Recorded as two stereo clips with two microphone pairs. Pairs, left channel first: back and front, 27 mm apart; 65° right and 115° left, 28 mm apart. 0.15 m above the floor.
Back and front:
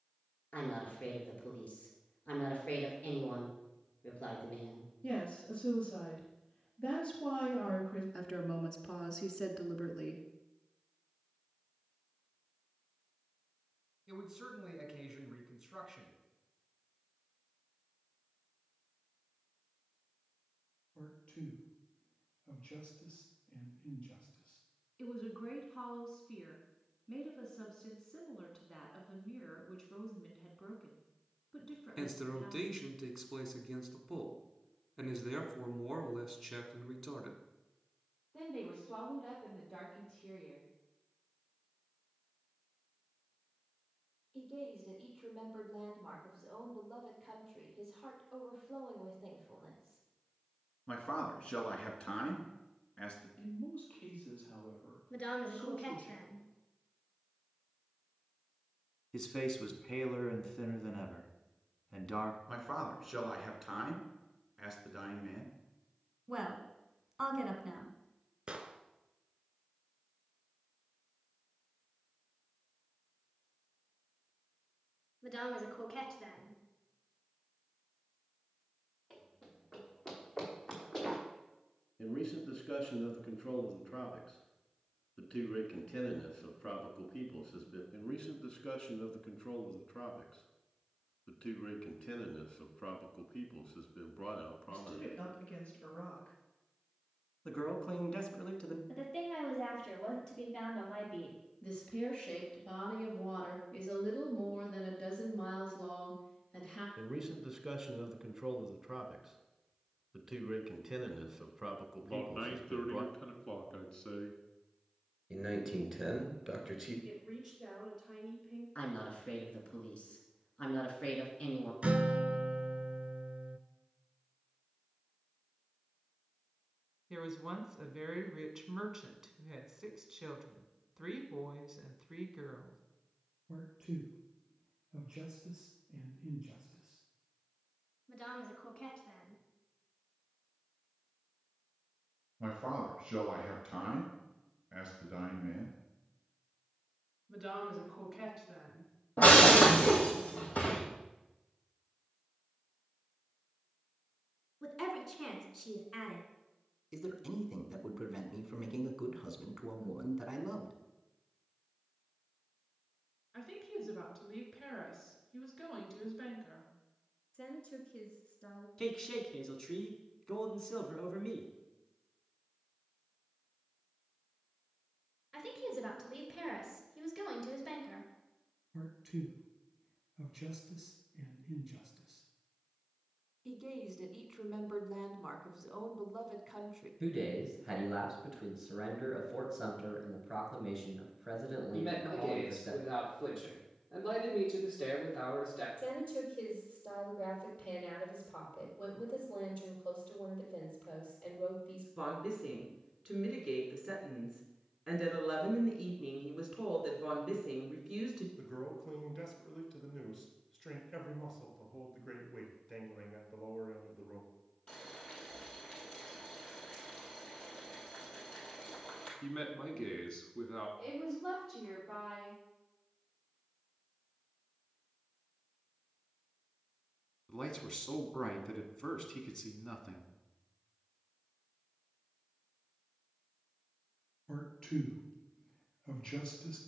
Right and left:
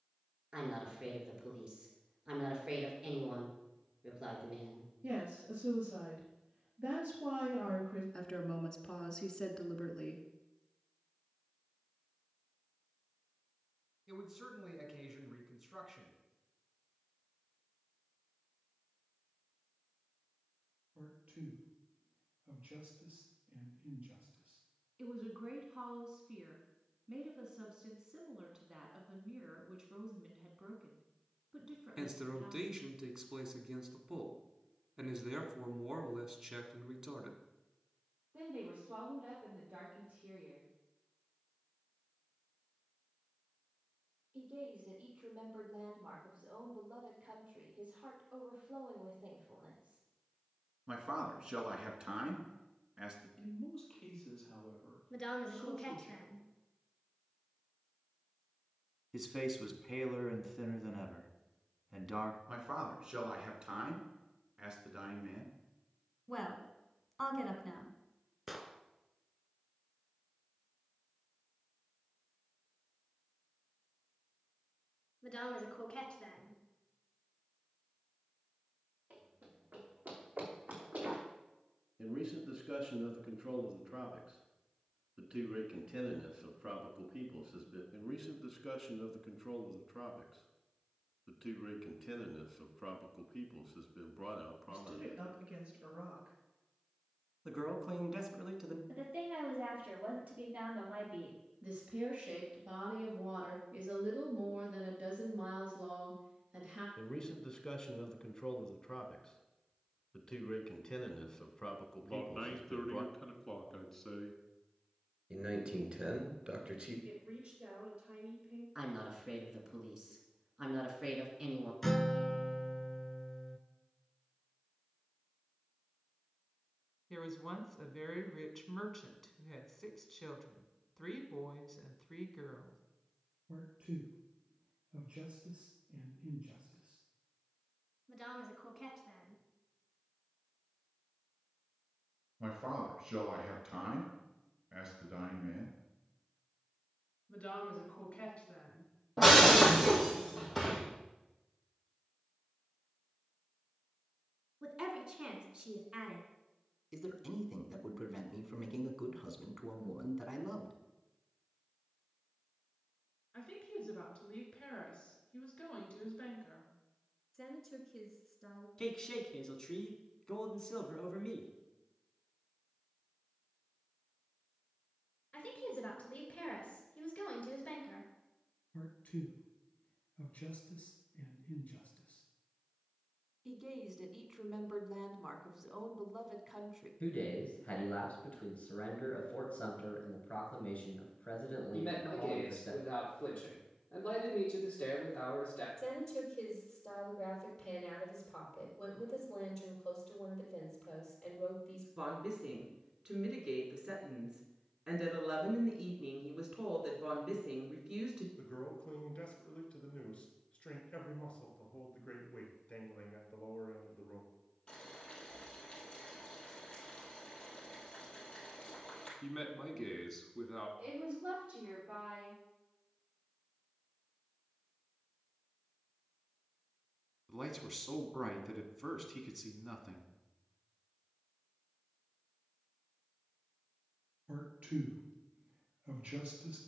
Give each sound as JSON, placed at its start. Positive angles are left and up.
{"t": 0.5, "sound": "a woman speaking", "azimuth_deg": 175, "distance_m": 3.0}
{"t": 5.0, "sound": "a woman speaking", "azimuth_deg": 130, "distance_m": 3.5}
{"t": 8.1, "sound": "a woman speaking", "azimuth_deg": -120, "distance_m": 1.3}
{"t": 14.1, "sound": "a man speaking", "azimuth_deg": 60, "distance_m": 1.6}
{"t": 20.9, "sound": "a man speaking", "azimuth_deg": 135, "distance_m": 3.0}
{"t": 25.0, "sound": "a woman speaking", "azimuth_deg": 125, "distance_m": 1.1}
{"t": 32.0, "sound": "a man speaking", "azimuth_deg": 100, "distance_m": 1.2}
{"t": 38.3, "sound": "a woman speaking", "azimuth_deg": 105, "distance_m": 4.0}
{"t": 44.3, "sound": "a woman speaking", "azimuth_deg": 100, "distance_m": 4.0}
{"t": 50.9, "sound": "a man speaking", "azimuth_deg": 160, "distance_m": 1.6}
{"t": 53.4, "sound": "a man speaking", "azimuth_deg": -140, "distance_m": 3.5}
{"t": 55.1, "sound": "a woman speaking", "azimuth_deg": -140, "distance_m": 1.9}
{"t": 59.1, "sound": "a man speaking", "azimuth_deg": 170, "distance_m": 1.0}
{"t": 62.5, "sound": "a man speaking", "azimuth_deg": 85, "distance_m": 1.5}
{"t": 66.3, "sound": "a woman speaking", "azimuth_deg": 10, "distance_m": 1.1}
{"t": 68.5, "sound": "an explosion", "azimuth_deg": 40, "distance_m": 0.7}
{"t": 75.2, "sound": "a woman speaking", "azimuth_deg": -110, "distance_m": 2.0}
{"t": 79.1, "sound": "running footsteps", "azimuth_deg": 110, "distance_m": 4.5}
{"t": 82.0, "sound": "a man speaking", "azimuth_deg": 135, "distance_m": 1.5}
{"t": 87.9, "sound": "a man speaking", "azimuth_deg": -165, "distance_m": 1.2}
{"t": 94.7, "sound": "a woman speaking", "azimuth_deg": 150, "distance_m": 2.5}
{"t": 97.5, "sound": "a man speaking", "azimuth_deg": 170, "distance_m": 1.4}
{"t": 98.9, "sound": "a woman speaking", "azimuth_deg": 115, "distance_m": 3.0}
{"t": 101.6, "sound": "a woman speaking", "azimuth_deg": 135, "distance_m": 3.5}
{"t": 107.0, "sound": "a man speaking", "azimuth_deg": -45, "distance_m": 1.1}
{"t": 112.0, "sound": "a man speaking", "azimuth_deg": -140, "distance_m": 1.2}
{"t": 115.3, "sound": "a man speaking", "azimuth_deg": 90, "distance_m": 2.0}
{"t": 117.0, "sound": "a woman speaking", "azimuth_deg": 95, "distance_m": 3.5}
{"t": 118.8, "sound": "a woman speaking", "azimuth_deg": 170, "distance_m": 2.0}
{"t": 121.8, "sound": "a guitar", "azimuth_deg": 25, "distance_m": 0.7}
{"t": 127.1, "sound": "a woman speaking", "azimuth_deg": 10, "distance_m": 1.0}
{"t": 133.5, "sound": "a man speaking", "azimuth_deg": 70, "distance_m": 2.5}
{"t": 138.1, "sound": "a woman speaking", "azimuth_deg": -175, "distance_m": 1.9}
{"t": 142.4, "sound": "a man speaking", "azimuth_deg": 75, "distance_m": 1.8}
{"t": 147.3, "sound": "a woman speaking", "azimuth_deg": -95, "distance_m": 2.5}
{"t": 149.2, "sound": "breaking glass", "azimuth_deg": -155, "distance_m": 2.0}
{"t": 154.6, "sound": "a woman speaking", "azimuth_deg": 105, "distance_m": 1.9}
{"t": 156.9, "sound": "a man speaking", "azimuth_deg": 60, "distance_m": 1.1}
{"t": 163.3, "sound": "a woman speaking", "azimuth_deg": -100, "distance_m": 2.0}
{"t": 167.3, "sound": "a woman speaking", "azimuth_deg": -150, "distance_m": 1.9}
{"t": 168.8, "sound": "a man speaking", "azimuth_deg": -120, "distance_m": 1.4}
{"t": 175.3, "sound": "a woman speaking", "azimuth_deg": -100, "distance_m": 2.5}
{"t": 178.7, "sound": "a man speaking", "azimuth_deg": -85, "distance_m": 2.5}
{"t": 183.4, "sound": "a woman speaking", "azimuth_deg": 70, "distance_m": 1.1}
{"t": 187.0, "sound": "a man speaking", "azimuth_deg": -95, "distance_m": 2.5}
{"t": 191.7, "sound": "a man speaking", "azimuth_deg": -115, "distance_m": 2.5}
{"t": 195.8, "sound": "a woman speaking", "azimuth_deg": -140, "distance_m": 4.0}
{"t": 202.0, "sound": "a woman speaking", "azimuth_deg": 100, "distance_m": 1.9}
{"t": 208.4, "sound": "a man speaking", "azimuth_deg": -105, "distance_m": 2.5}
{"t": 214.7, "sound": "boiling", "azimuth_deg": -125, "distance_m": 3.0}
{"t": 219.2, "sound": "a man speaking", "azimuth_deg": -155, "distance_m": 1.5}
{"t": 220.8, "sound": "a woman speaking", "azimuth_deg": 105, "distance_m": 4.0}
{"t": 227.3, "sound": "a man speaking", "azimuth_deg": -170, "distance_m": 1.2}
{"t": 234.3, "sound": "a man speaking", "azimuth_deg": 125, "distance_m": 2.5}